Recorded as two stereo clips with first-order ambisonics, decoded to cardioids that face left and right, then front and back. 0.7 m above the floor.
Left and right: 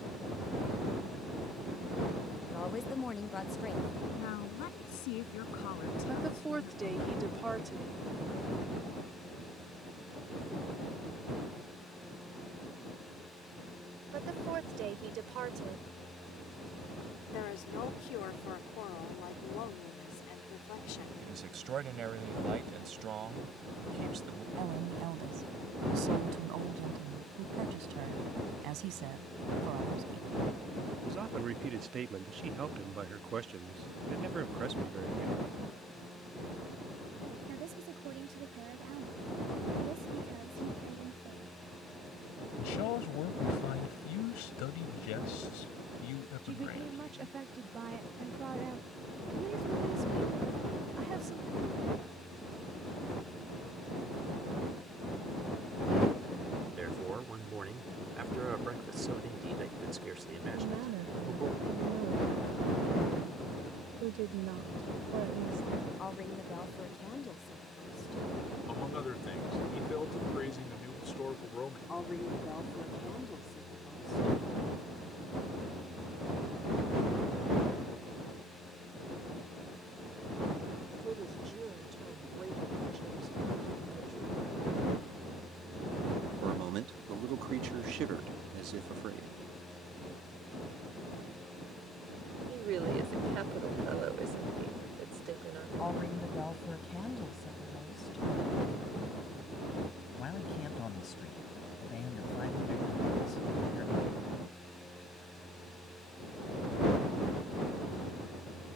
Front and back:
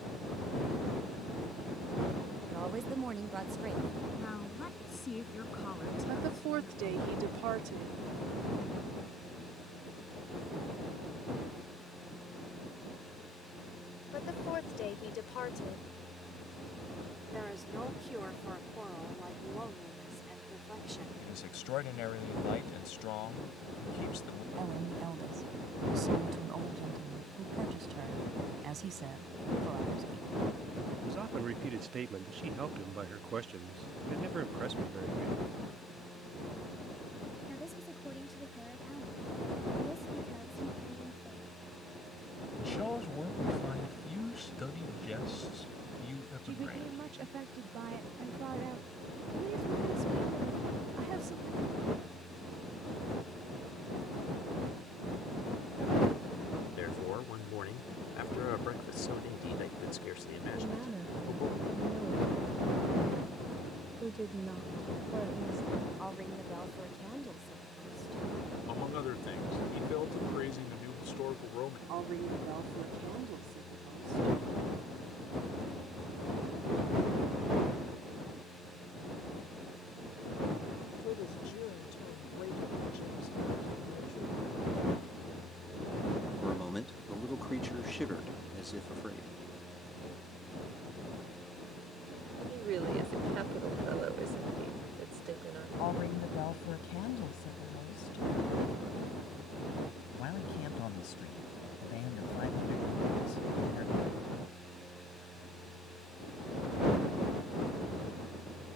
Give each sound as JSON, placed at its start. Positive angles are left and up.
{"t": 2.5, "sound": "a woman speaking", "azimuth_deg": 140}
{"t": 4.2, "sound": "a woman speaking", "azimuth_deg": 75}
{"t": 6.1, "sound": "a woman speaking", "azimuth_deg": -170}
{"t": 14.1, "sound": "a woman speaking", "azimuth_deg": -45}
{"t": 17.3, "sound": "a woman speaking", "azimuth_deg": 95}
{"t": 21.2, "sound": "a man speaking", "azimuth_deg": -30}
{"t": 24.6, "sound": "a woman speaking", "azimuth_deg": -120}
{"t": 31.1, "sound": "a man speaking", "azimuth_deg": -135}
{"t": 37.5, "sound": "a woman speaking", "azimuth_deg": -95}
{"t": 42.6, "sound": "a man speaking", "azimuth_deg": 80}
{"t": 46.4, "sound": "a woman speaking", "azimuth_deg": -145}
{"t": 56.8, "sound": "a man speaking", "azimuth_deg": -20}
{"t": 60.5, "sound": "a woman speaking", "azimuth_deg": -105}
{"t": 66.0, "sound": "a woman speaking", "azimuth_deg": 95}
{"t": 68.7, "sound": "a man speaking", "azimuth_deg": 20}
{"t": 71.9, "sound": "a woman speaking", "azimuth_deg": 165}
{"t": 81.0, "sound": "a woman speaking", "azimuth_deg": -20}
{"t": 86.4, "sound": "a man speaking", "azimuth_deg": -90}
{"t": 92.5, "sound": "a woman speaking", "azimuth_deg": -135}
{"t": 95.8, "sound": "a woman speaking", "azimuth_deg": 10}
{"t": 100.1, "sound": "a man speaking", "azimuth_deg": 30}